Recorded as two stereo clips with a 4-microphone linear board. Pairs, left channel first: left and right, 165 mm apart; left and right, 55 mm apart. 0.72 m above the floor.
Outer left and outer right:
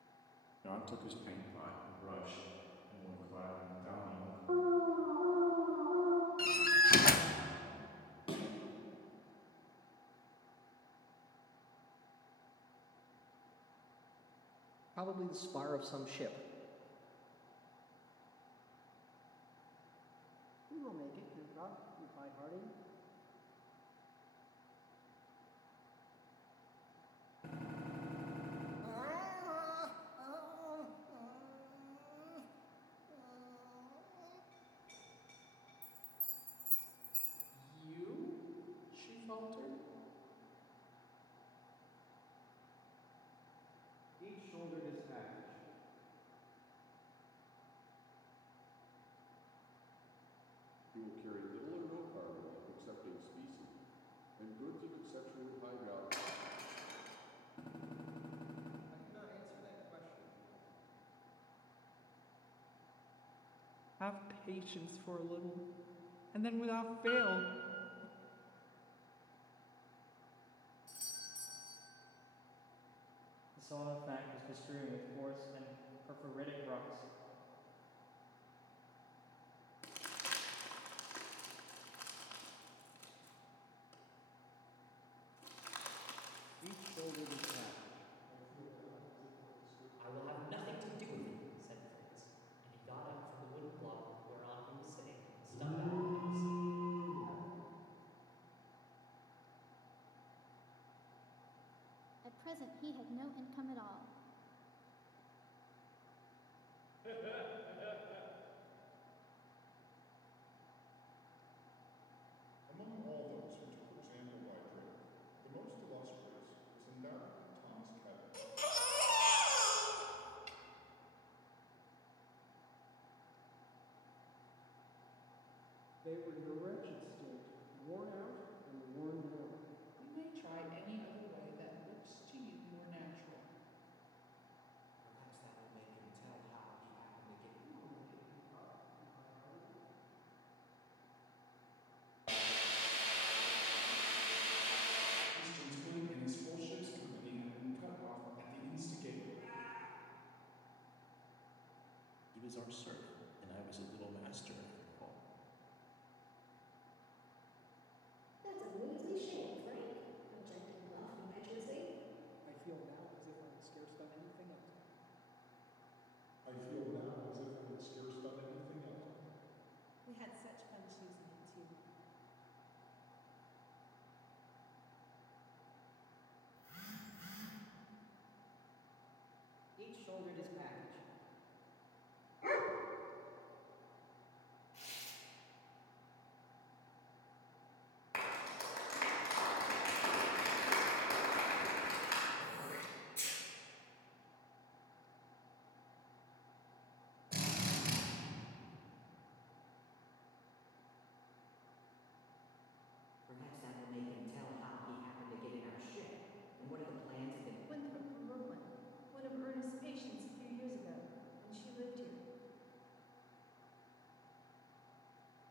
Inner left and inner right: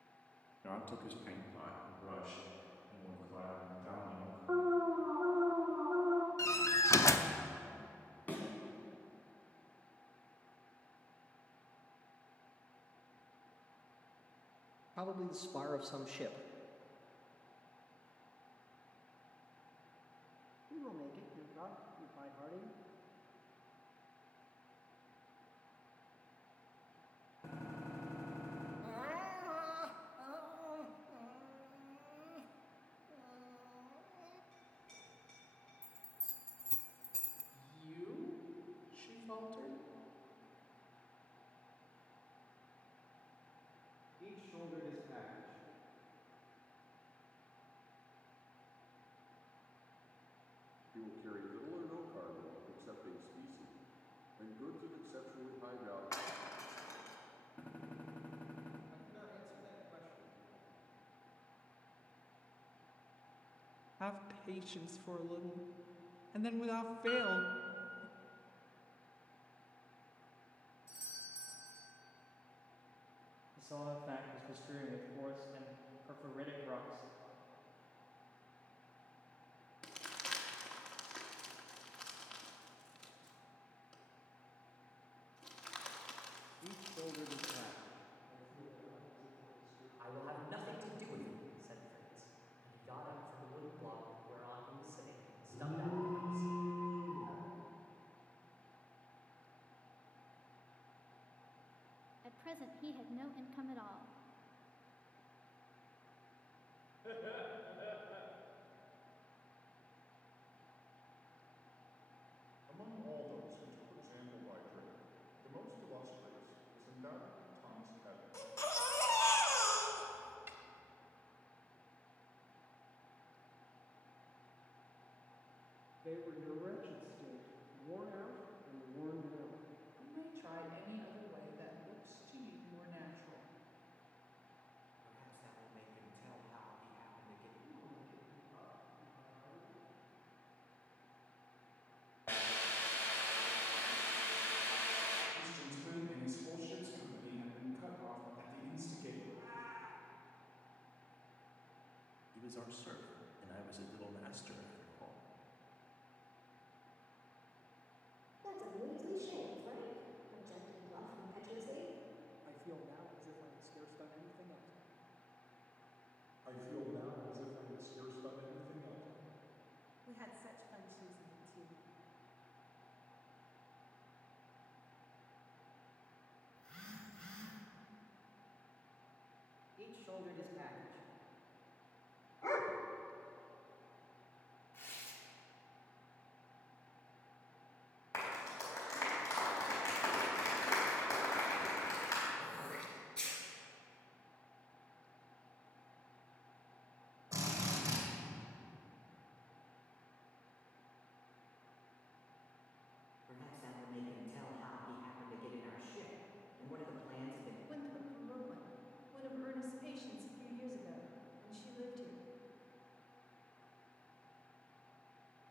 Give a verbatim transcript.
John took his paint pot and brush and went clattering down. Probably the spar of some ship. We will make it, Dewdrop, replied Harding. You? She faltered. Each shouldered his package. You will carry little or no cargo except a species, and goods of exceptionally high value. I cannot answer that question. Have patience for a little, and then without fail, the solid fact was bestrewn with quartz and porphyritic rocks. Each shoulder was packed. I will have nothing to do with it, said Fritz, and he got up from the wooden block whereon he was sitting, stuck out his At present, he had no income at all. Among all those who took example by Dirk, the most illustrious was undoubtedly Thomas Evans. They were your wretched state, worn out and worn down. You may try any other way that looks to you more natural. Perhaps that will make him tell how he happened to get you. Christian's and his whole ship's company had been cut off at the instigate. He was our serf, and I was a little master after all. That's a noisy shame, Frank. Objected Bluff impetuously. I feel now as if I had scarce done anything yet. I feel now as if I had scarce done anything yet. We had such fun choosing it too. Each shouldered his package. Perhaps that will make him tell how he happened to get in our ship, and what are the plans of it. Winthrop from Brooklyn, one of Ernest's patients a few years ago, when she lived here.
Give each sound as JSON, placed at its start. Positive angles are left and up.
{"t": 0.6, "sound": "a man speaking", "side_deg": 35, "distance_m": 1.2}
{"t": 4.5, "sound": "an alarm", "side_deg": -50, "distance_m": 0.6}
{"t": 6.4, "sound": "a door slam", "side_deg": 65, "distance_m": 0.6}
{"t": 8.3, "sound": "a thud", "side_deg": 35, "distance_m": 2.5}
{"t": 15.0, "sound": "a man speaking", "side_deg": -5, "distance_m": 0.5}
{"t": 20.7, "sound": "a man speaking", "side_deg": -20, "distance_m": 0.7}
{"t": 27.4, "sound": "a gunshot", "side_deg": 70, "distance_m": 3.0}
{"t": 28.8, "sound": "crying", "side_deg": -20, "distance_m": 0.6}
{"t": 34.5, "sound": "a clink", "side_deg": 10, "distance_m": 4.0}
{"t": 35.8, "sound": "a bell", "side_deg": -10, "distance_m": 1.3}
{"t": 37.5, "sound": "a woman speaking", "side_deg": 25, "distance_m": 1.6}
{"t": 44.2, "sound": "a man speaking", "side_deg": 10, "distance_m": 1.7}
{"t": 50.9, "sound": "a man speaking", "side_deg": -55, "distance_m": 1.1}
{"t": 56.1, "sound": "breaking glass", "side_deg": 75, "distance_m": 1.6}
{"t": 57.6, "sound": "a gunshot", "side_deg": 30, "distance_m": 1.2}
{"t": 58.9, "sound": "a man speaking", "side_deg": 0, "distance_m": 3.5}
{"t": 64.0, "sound": "a woman speaking", "side_deg": 10, "distance_m": 0.6}
{"t": 67.1, "sound": "a piano", "side_deg": -5, "distance_m": 5.5}
{"t": 70.9, "sound": "a doorbell", "side_deg": 55, "distance_m": 2.5}
{"t": 73.6, "sound": "a man speaking", "side_deg": -20, "distance_m": 1.0}
{"t": 79.8, "sound": "crumpling", "side_deg": 15, "distance_m": 1.3}
{"t": 86.6, "sound": "a man speaking", "side_deg": 45, "distance_m": 0.7}
{"t": 88.3, "sound": "a man speaking", "side_deg": 5, "distance_m": 3.0}
{"t": 90.0, "sound": "a man speaking", "side_deg": -45, "distance_m": 3.0}
{"t": 95.5, "sound": "an alarm", "side_deg": 40, "distance_m": 2.0}
{"t": 102.2, "sound": "a woman speaking", "side_deg": -25, "distance_m": 0.6}
{"t": 107.0, "sound": "laughter", "side_deg": 75, "distance_m": 2.5}
{"t": 112.7, "sound": "a man speaking", "side_deg": -60, "distance_m": 3.0}
{"t": 118.3, "sound": "a baby crying", "side_deg": 60, "distance_m": 1.1}
{"t": 120.5, "sound": "a snare drum", "side_deg": -45, "distance_m": 1.2}
{"t": 126.0, "sound": "a woman speaking", "side_deg": -30, "distance_m": 0.9}
{"t": 130.0, "sound": "a woman speaking", "side_deg": -55, "distance_m": 1.2}
{"t": 135.0, "sound": "a man speaking", "side_deg": 35, "distance_m": 2.5}
{"t": 137.6, "sound": "a man speaking", "side_deg": 15, "distance_m": 5.5}
{"t": 142.3, "sound": "a hiss", "side_deg": 45, "distance_m": 3.0}
{"t": 145.3, "sound": "a man speaking", "side_deg": -40, "distance_m": 3.0}
{"t": 149.2, "sound": "a cat meowing", "side_deg": -75, "distance_m": 2.5}
{"t": 152.3, "sound": "a man speaking", "side_deg": 40, "distance_m": 1.6}
{"t": 158.4, "sound": "a woman speaking", "side_deg": -60, "distance_m": 2.5}
{"t": 162.4, "sound": "a man speaking", "side_deg": -55, "distance_m": 1.4}
{"t": 166.4, "sound": "a man speaking", "side_deg": -50, "distance_m": 3.5}
{"t": 170.1, "sound": "a woman speaking", "side_deg": -45, "distance_m": 1.4}
{"t": 176.6, "sound": "a phone buzzing", "side_deg": 15, "distance_m": 1.8}
{"t": 179.8, "sound": "a man speaking", "side_deg": -30, "distance_m": 2.0}
{"t": 182.4, "sound": "a dog barking", "side_deg": 75, "distance_m": 1.1}
{"t": 184.7, "sound": "tearing paper", "side_deg": 45, "distance_m": 1.8}
{"t": 188.1, "sound": "a clap", "side_deg": 70, "distance_m": 4.0}
{"t": 192.4, "sound": "throat clearing", "side_deg": 15, "distance_m": 3.0}
{"t": 197.3, "sound": "a drill", "side_deg": -70, "distance_m": 3.0}
{"t": 203.3, "sound": "a man speaking", "side_deg": 35, "distance_m": 1.8}
{"t": 207.7, "sound": "a woman speaking", "side_deg": 5, "distance_m": 2.5}